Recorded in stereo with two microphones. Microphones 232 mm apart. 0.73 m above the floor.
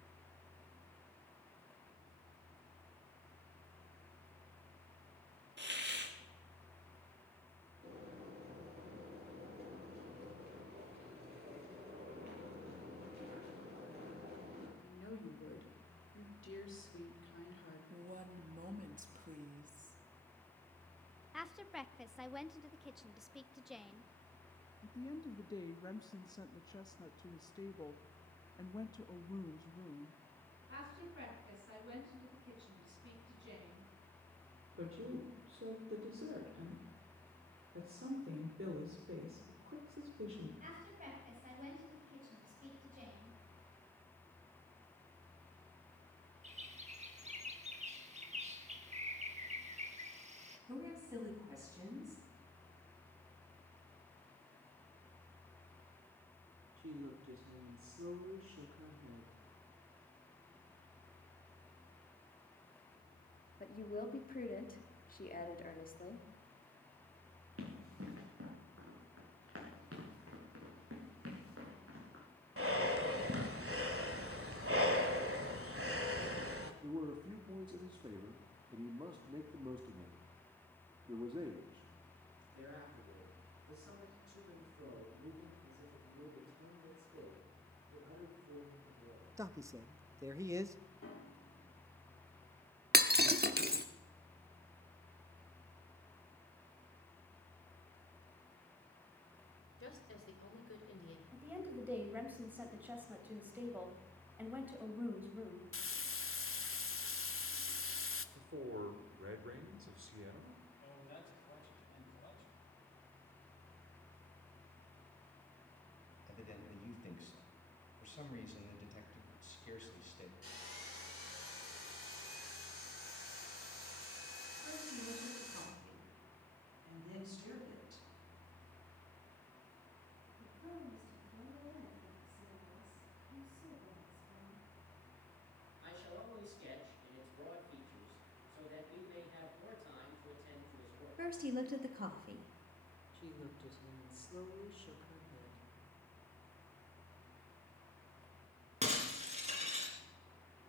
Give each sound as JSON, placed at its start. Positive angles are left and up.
{"t": 5.6, "sound": "a hiss", "side_deg": -50, "distance_m": 1.6}
{"t": 7.8, "sound": "boiling", "side_deg": -45, "distance_m": 8.5}
{"t": 14.8, "sound": "a woman speaking", "side_deg": 55, "distance_m": 3.0}
{"t": 17.9, "sound": "a woman speaking", "side_deg": -35, "distance_m": 1.1}
{"t": 21.3, "sound": "a woman speaking", "side_deg": 0, "distance_m": 0.6}
{"t": 24.8, "sound": "a woman speaking", "side_deg": 15, "distance_m": 0.7}
{"t": 30.7, "sound": "a woman speaking", "side_deg": -50, "distance_m": 6.5}
{"t": 34.8, "sound": "a woman speaking", "side_deg": -60, "distance_m": 2.0}
{"t": 40.6, "sound": "a woman speaking", "side_deg": -35, "distance_m": 4.5}
{"t": 46.4, "sound": "a bird", "side_deg": -30, "distance_m": 1.4}
{"t": 50.7, "sound": "a woman speaking", "side_deg": -15, "distance_m": 6.5}
{"t": 56.8, "sound": "a woman speaking", "side_deg": -65, "distance_m": 1.5}
{"t": 63.6, "sound": "a woman speaking", "side_deg": 40, "distance_m": 1.7}
{"t": 67.6, "sound": "running footsteps", "side_deg": -75, "distance_m": 4.0}
{"t": 72.6, "sound": "breathing", "side_deg": -70, "distance_m": 1.4}
{"t": 76.8, "sound": "a man speaking", "side_deg": -20, "distance_m": 1.2}
{"t": 82.5, "sound": "a man speaking", "side_deg": -75, "distance_m": 9.5}
{"t": 89.4, "sound": "a man speaking", "side_deg": -15, "distance_m": 0.6}
{"t": 91.0, "sound": "a piano", "side_deg": 65, "distance_m": 1.8}
{"t": 92.9, "sound": "breaking glass", "side_deg": -45, "distance_m": 0.9}
{"t": 99.8, "sound": "a woman speaking", "side_deg": 65, "distance_m": 3.0}
{"t": 101.3, "sound": "a woman speaking", "side_deg": -10, "distance_m": 3.0}
{"t": 105.7, "sound": "frying", "side_deg": 65, "distance_m": 0.7}
{"t": 108.3, "sound": "a man speaking", "side_deg": -60, "distance_m": 2.0}
{"t": 110.8, "sound": "a man speaking", "side_deg": 40, "distance_m": 6.0}
{"t": 116.3, "sound": "a man speaking", "side_deg": 35, "distance_m": 3.0}
{"t": 120.4, "sound": "sawing", "side_deg": -80, "distance_m": 9.0}
{"t": 124.6, "sound": "a woman speaking", "side_deg": -80, "distance_m": 7.0}
{"t": 130.4, "sound": "a woman speaking", "side_deg": -35, "distance_m": 8.0}
{"t": 135.8, "sound": "a man speaking", "side_deg": -55, "distance_m": 6.5}
{"t": 141.2, "sound": "a woman speaking", "side_deg": -40, "distance_m": 1.1}
{"t": 143.1, "sound": "a woman speaking", "side_deg": 25, "distance_m": 2.5}
{"t": 148.8, "sound": "breaking glass", "side_deg": -30, "distance_m": 2.5}